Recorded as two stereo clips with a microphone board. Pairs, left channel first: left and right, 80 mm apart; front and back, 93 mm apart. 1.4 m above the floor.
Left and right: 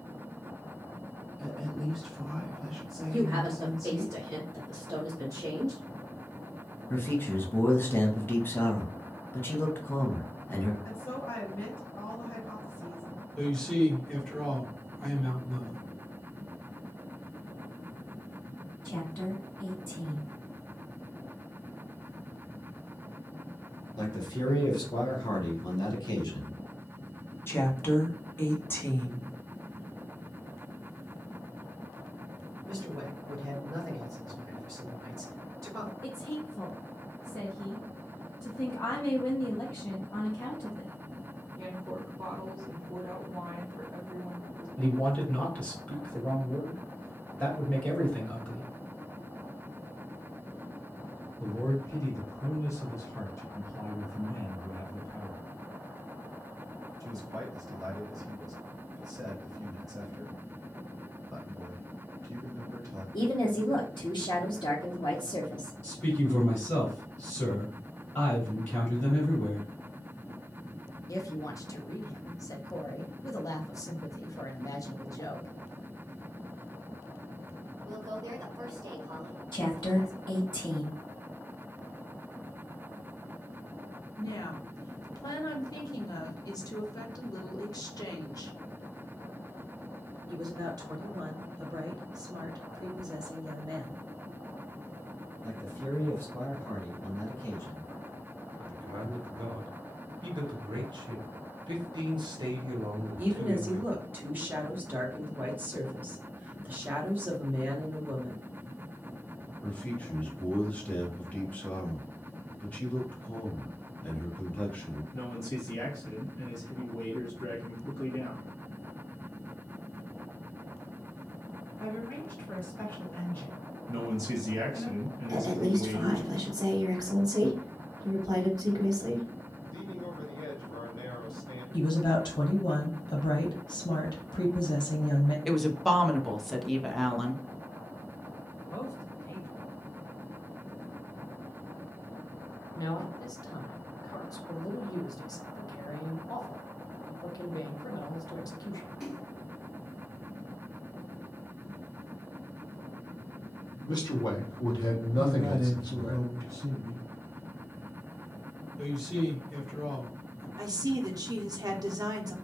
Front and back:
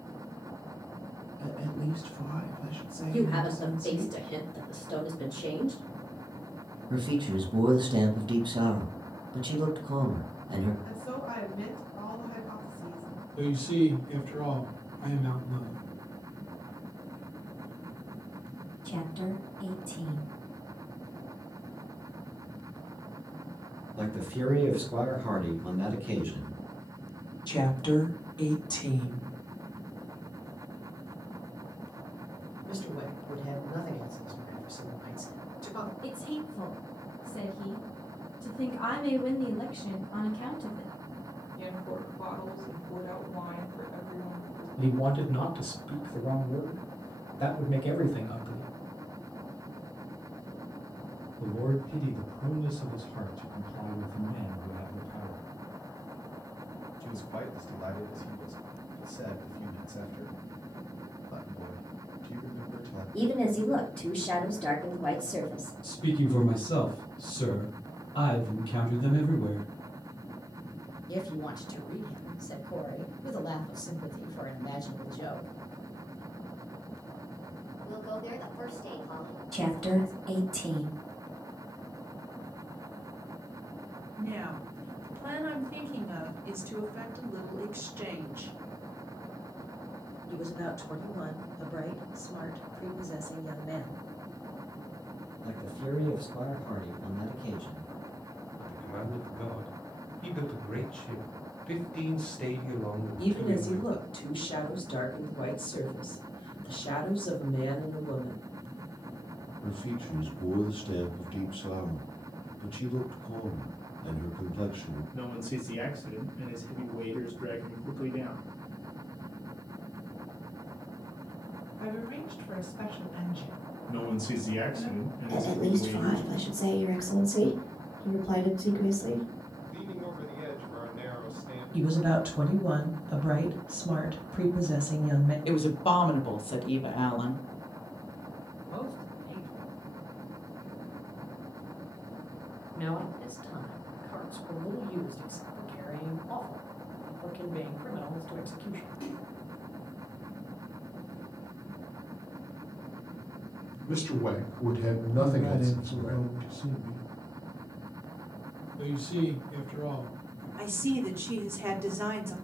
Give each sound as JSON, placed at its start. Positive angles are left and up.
{"t": 1.4, "sound": "a woman speaking", "azimuth_deg": 0, "distance_m": 1.2}
{"t": 3.1, "sound": "a woman speaking", "azimuth_deg": -45, "distance_m": 0.9}
{"t": 6.9, "sound": "a man speaking", "azimuth_deg": 150, "distance_m": 0.6}
{"t": 10.8, "sound": "a woman speaking", "azimuth_deg": 25, "distance_m": 1.4}
{"t": 13.4, "sound": "a man speaking", "azimuth_deg": 10, "distance_m": 1.0}
{"t": 18.8, "sound": "a woman speaking", "azimuth_deg": 30, "distance_m": 1.5}
{"t": 24.0, "sound": "a man speaking", "azimuth_deg": 110, "distance_m": 0.9}
{"t": 27.5, "sound": "a woman speaking", "azimuth_deg": 30, "distance_m": 0.8}
{"t": 32.6, "sound": "a man speaking", "azimuth_deg": -40, "distance_m": 1.0}
{"t": 36.0, "sound": "a woman speaking", "azimuth_deg": 40, "distance_m": 0.6}
{"t": 41.6, "sound": "a woman speaking", "azimuth_deg": -45, "distance_m": 0.9}
{"t": 44.8, "sound": "a man speaking", "azimuth_deg": 15, "distance_m": 1.2}
{"t": 51.4, "sound": "a man speaking", "azimuth_deg": 40, "distance_m": 1.3}
{"t": 57.0, "sound": "a man speaking", "azimuth_deg": -45, "distance_m": 1.3}
{"t": 63.1, "sound": "a woman speaking", "azimuth_deg": 75, "distance_m": 0.7}
{"t": 65.8, "sound": "a man speaking", "azimuth_deg": 25, "distance_m": 1.3}
{"t": 71.1, "sound": "a woman speaking", "azimuth_deg": 45, "distance_m": 0.6}
{"t": 77.8, "sound": "a woman speaking", "azimuth_deg": -50, "distance_m": 0.9}
{"t": 79.5, "sound": "a woman speaking", "azimuth_deg": 90, "distance_m": 1.0}
{"t": 84.2, "sound": "a woman speaking", "azimuth_deg": 120, "distance_m": 0.6}
{"t": 90.3, "sound": "a woman speaking", "azimuth_deg": -55, "distance_m": 0.9}
{"t": 95.4, "sound": "a man speaking", "azimuth_deg": 30, "distance_m": 1.5}
{"t": 98.6, "sound": "a man speaking", "azimuth_deg": -80, "distance_m": 0.7}
{"t": 103.2, "sound": "a woman speaking", "azimuth_deg": -20, "distance_m": 0.8}
{"t": 109.6, "sound": "a man speaking", "azimuth_deg": 20, "distance_m": 0.8}
{"t": 115.1, "sound": "a man speaking", "azimuth_deg": 50, "distance_m": 1.2}
{"t": 121.8, "sound": "a woman speaking", "azimuth_deg": 25, "distance_m": 1.4}
{"t": 123.9, "sound": "a man speaking", "azimuth_deg": -40, "distance_m": 1.3}
{"t": 125.3, "sound": "a woman speaking", "azimuth_deg": -50, "distance_m": 1.1}
{"t": 129.7, "sound": "a man speaking", "azimuth_deg": 105, "distance_m": 0.9}
{"t": 131.7, "sound": "a woman speaking", "azimuth_deg": 105, "distance_m": 1.0}
{"t": 135.4, "sound": "a woman speaking", "azimuth_deg": 0, "distance_m": 0.5}
{"t": 138.6, "sound": "a man speaking", "azimuth_deg": 35, "distance_m": 0.6}
{"t": 142.8, "sound": "a man speaking", "azimuth_deg": 70, "distance_m": 0.6}
{"t": 149.0, "sound": "a splash", "azimuth_deg": -5, "distance_m": 1.2}
{"t": 153.8, "sound": "a man speaking", "azimuth_deg": 60, "distance_m": 0.6}
{"t": 155.2, "sound": "a man speaking", "azimuth_deg": -45, "distance_m": 1.4}
{"t": 158.8, "sound": "a man speaking", "azimuth_deg": -5, "distance_m": 0.9}
{"t": 160.6, "sound": "a woman speaking", "azimuth_deg": -120, "distance_m": 0.6}